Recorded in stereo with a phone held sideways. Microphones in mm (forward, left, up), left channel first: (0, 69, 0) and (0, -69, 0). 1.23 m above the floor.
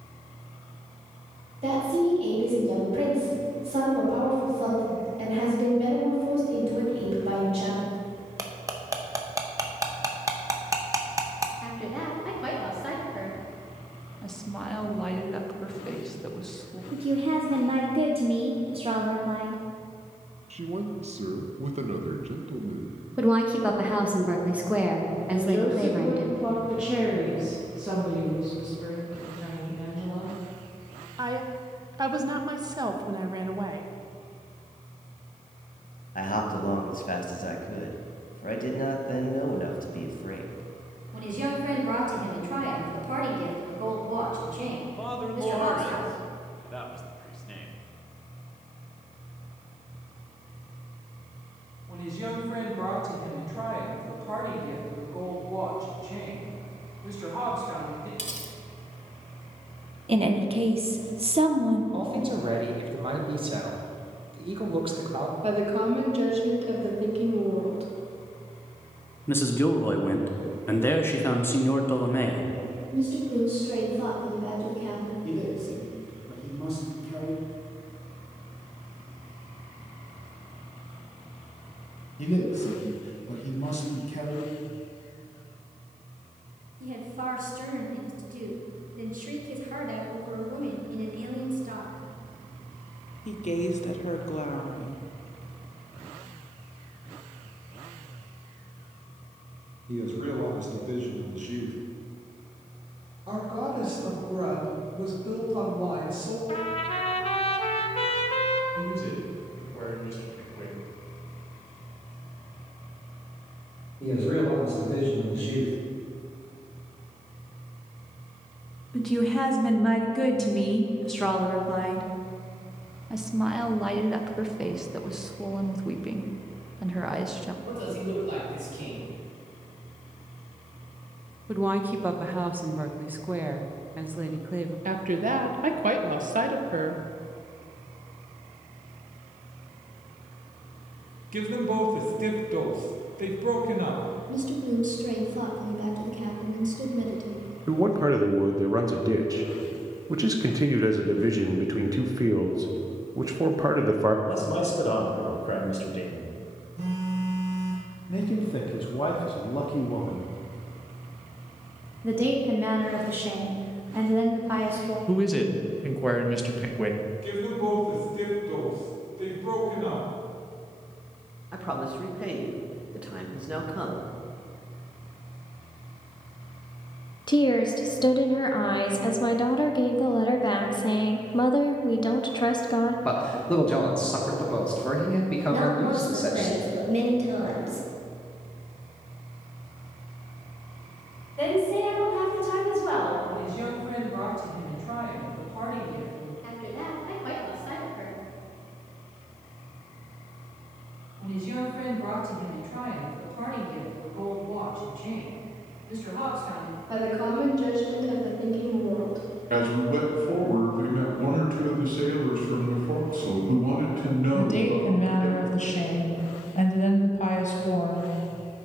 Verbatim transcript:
That scene is a young prince, son of a powerful sultan, and has been metamorphosed into an ape by enchantment. After that, I quite lost sight of her. A smile lighted up her face that was slow. You has been mighty good to me, Estrella replied. She went, sir, with another gentleman. But why keep up a house in Berkeley Square, as Lady Claiborne did? Pluck the cherries, somebody was whispering behind Angela. I, I was not myself when I ran away. I hopped along as fast as I could, for I did not then know enough to be afraid. When his young friend brought to him in triumph the party gift of a gold watch and chain, Father Mister Lawrence, that was the priest's name. When his young friend brought to him in triumph the party gift of a gold watch and chain, Mister Hobbs found it. In any case, someone... All things are ready if the mind be settled. The eagle looks the cloud. By the common judgment of the thinking world. Missus Gilroy went, and there she found Signor Tolomeo. Mister Blue strayed thoughtfully back to the cabin. He did, sir, but he must be carried. He did, sir, but he must be carried. He had far sterner things to do than shriek his heart out over a woman in an alien stock. He gazed at her glowering. He has realized the vision of his youth. Our goddess of bread was built on wine soul. Who is it? Inquired Mister Pickwick. He has realized the vision of his youth. But you has been mighty good to me, Estrella replied. A smile lighted up her face that was swollen with weeping, and her eyes shone. What does he look like, this king? But why keep up a house in Berkeley Square, as Lady Claiborne? After that, I quite lost sight of her. Give them both a stiff dose. They've broken up. Mister Bloom strayed thoughtfully back to the cabin and stood meditating. In one part of the wood there runs a ditch, which is continued as a division between two fields, which form part of the farm. Let's lice it on, cried Mister Damon. Make him think his wife is a lucky woman. The date and manner of the shame, and then the pious woman. Who is it? Inquired Mister Pickwick. Give them both a stiff dose. They've broken up. I promise to repay you. The time has now come. Tears stood in her eyes as my daughter gave the letter back, saying, Mother, we don't trust God. But little John suffered the most, for he had become unused to such things many times. Then Sam will have the time as well. When his young friend brought to him in triumph the party gift. After that, I quite lost sight of her. When his young friend brought to him in triumph the party gift, the gold watch and chain, Mister Hobbs found it. By the common judgment of the thinking world. As we went forward, we met one or two of the sailors from the forecastle who wanted to know the date and manner of the shame, and then the pious war.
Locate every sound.
1.6 s a woman speaking: 45° right (ahead or behind), 3 m
8.4 s cutlery clinking: 25° right (ahead or behind), 0.6 m
11.6 s a woman speaking: 5° right (ahead or behind), 1.0 m
14.2 s a woman speaking: 5° left (ahead or behind), 0.8 m
16.9 s a woman speaking: 45° right (ahead or behind), 0.5 m
20.5 s a man speaking: 55° right (ahead or behind), 0.7 m
23.2 s a woman speaking: 10° right (ahead or behind), 0.8 m
25.3 s a woman speaking: 5° right (ahead or behind), 1.3 m
31.2 s a woman speaking: 30° right (ahead or behind), 0.6 m
36.1 s a man speaking: 80° left, 0.8 m
41.1 s a woman speaking: 70° right (ahead or behind), 1.8 m
45.0 s a man speaking: 5° left (ahead or behind), 0.9 m
51.9 s a woman speaking: 25° right (ahead or behind), 2.5 m
58.2 s cutlery clinking: 60° left (ahead or behind), 0.8 m
60.1 s a woman speaking: 45° right (ahead or behind), 0.7 m
61.9 s a man speaking: 40° right (ahead or behind), 1.0 m
65.4 s a woman speaking: 45° right (ahead or behind), 1.2 m
69.3 s a man speaking: 15° left (ahead or behind), 0.7 m
72.9 s a woman speaking: 15° right (ahead or behind), 2 m
75.2 s a man speaking: centre (ahead or behind), 3 m
82.2 s a man speaking: 55° left (ahead or behind), 1.2 m
86.8 s a woman speaking: 75° right (ahead or behind), 1.2 m
93.2 s a woman speaking: 60° left (ahead or behind), 0.6 m
99.9 s a man speaking: 65° right (ahead or behind), 1.4 m
103.3 s a woman speaking: 40° right (ahead or behind), 2.5 m
106.5 s a trumpet: 45° left (ahead or behind), 0.6 m
108.7 s a man speaking: 20° left (ahead or behind), 3 m
114.0 s a man speaking: 20° left (ahead or behind), 2.5 m
118.9 s a woman speaking: centre (ahead or behind), 1.1 m
123.1 s a woman speaking: 5° right (ahead or behind), 0.6 m
127.7 s a man speaking: 75° right (ahead or behind), 3 m
131.5 s a woman speaking: 15° right (ahead or behind), 0.6 m
134.8 s a woman speaking: 70° right (ahead or behind), 0.6 m
141.3 s a man speaking: 80° right, 1.0 m
144.3 s a woman speaking: 70° right (ahead or behind), 1.0 m
147.7 s a man speaking: 25° right (ahead or behind), 0.5 m
154.2 s a man speaking: 50° left (ahead or behind), 0.8 m
156.8 s a phone buzzing: 55° right (ahead or behind), 2.5 m
158.1 s a man speaking: 40° left (ahead or behind), 0.7 m
162.0 s a woman speaking: 15° right (ahead or behind), 1.2 m
165.1 s a man speaking: centre (ahead or behind), 0.8 m
167.2 s a man speaking: 45° right (ahead or behind), 2.5 m
171.5 s a man speaking: 10° right (ahead or behind), 1.0 m
177.3 s a woman speaking: 35° left (ahead or behind), 0.6 m
183.1 s a man speaking: 10° left (ahead or behind), 0.8 m
185.5 s a woman speaking: 55° right (ahead or behind), 1.6 m
191.4 s a woman speaking: 15° left (ahead or behind), 2.5 m
193.3 s a woman speaking: 35° right (ahead or behind), 3 m
196.4 s a woman speaking: 15° left (ahead or behind), 1.4 m
201.2 s a woman speaking: 80° right, 2.5 m
206.9 s a woman speaking: 30° right (ahead or behind), 3 m
209.5 s a man speaking: 85° right, 1.7 m
214.3 s a woman speaking: 60° left (ahead or behind), 1.0 m